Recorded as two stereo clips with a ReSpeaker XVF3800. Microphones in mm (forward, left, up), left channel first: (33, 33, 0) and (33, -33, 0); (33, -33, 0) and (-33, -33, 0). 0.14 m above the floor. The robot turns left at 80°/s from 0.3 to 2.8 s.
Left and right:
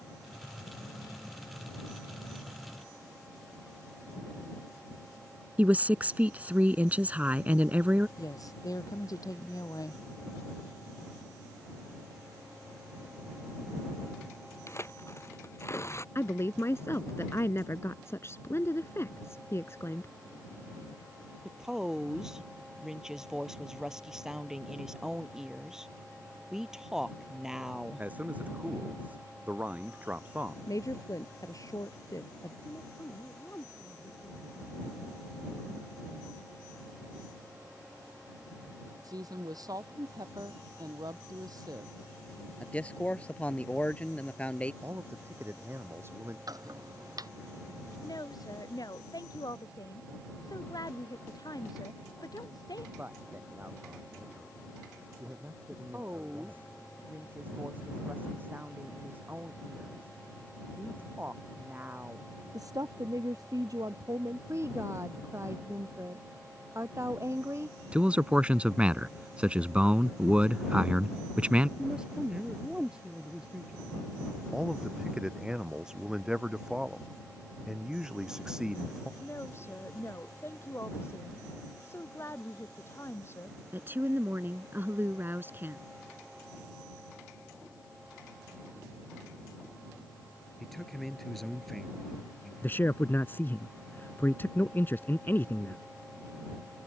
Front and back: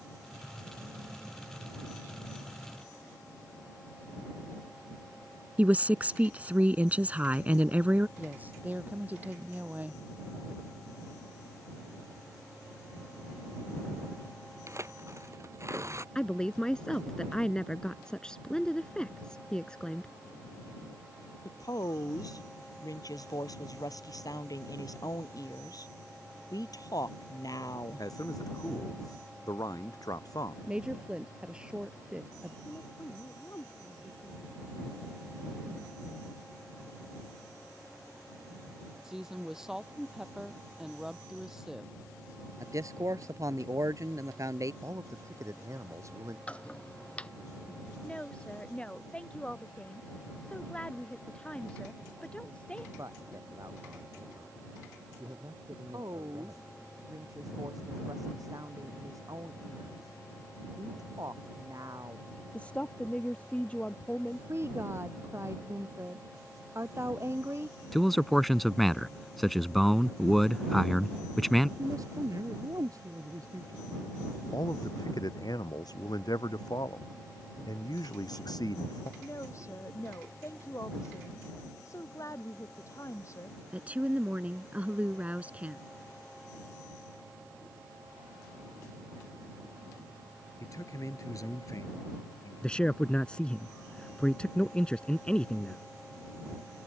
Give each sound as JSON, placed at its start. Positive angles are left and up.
{"t": 5.6, "sound": "a woman speaking", "azimuth_deg": -135}
{"t": 8.2, "sound": "a woman speaking", "azimuth_deg": 115}
{"t": 14.7, "sound": "tearing paper", "azimuth_deg": 135}
{"t": 16.1, "sound": "a woman speaking", "azimuth_deg": 70}
{"t": 21.4, "sound": "a woman speaking", "azimuth_deg": -10}
{"t": 28.0, "sound": "a man speaking", "azimuth_deg": -25}
{"t": 30.7, "sound": "a woman speaking", "azimuth_deg": 105}
{"t": 32.6, "sound": "a man speaking", "azimuth_deg": 35}
{"t": 39.0, "sound": "a woman speaking", "azimuth_deg": -100}
{"t": 42.6, "sound": "a man speaking", "azimuth_deg": 155}
{"t": 44.8, "sound": "a man speaking", "azimuth_deg": -140}
{"t": 46.5, "sound": "chopping", "azimuth_deg": -70}
{"t": 48.0, "sound": "a woman speaking", "azimuth_deg": 75}
{"t": 53.0, "sound": "a man speaking", "azimuth_deg": -150}
{"t": 55.7, "sound": "a woman speaking", "azimuth_deg": -150}
{"t": 62.5, "sound": "a woman speaking", "azimuth_deg": -70}
{"t": 64.5, "sound": "a woman speaking", "azimuth_deg": -135}
{"t": 67.9, "sound": "a man speaking", "azimuth_deg": -85}
{"t": 71.8, "sound": "a man speaking", "azimuth_deg": -165}
{"t": 74.5, "sound": "a man speaking", "azimuth_deg": -10}
{"t": 79.2, "sound": "a woman speaking", "azimuth_deg": 40}
{"t": 83.7, "sound": "a woman speaking", "azimuth_deg": -125}
{"t": 90.6, "sound": "a man speaking", "azimuth_deg": 5}
{"t": 92.6, "sound": "a man speaking", "azimuth_deg": 65}